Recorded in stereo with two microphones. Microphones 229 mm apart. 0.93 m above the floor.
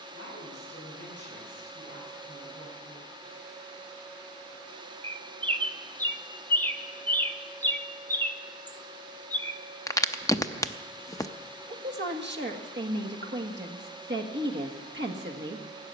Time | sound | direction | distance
0.1 | a woman speaking | 50° left (ahead or behind) | 8 m
5.0 | a bird | 10° left (ahead or behind) | 0.6 m
9.9 | a crack | 15° left (ahead or behind) | 0.6 m
11.7 | a woman speaking | 50° right (ahead or behind) | 1.5 m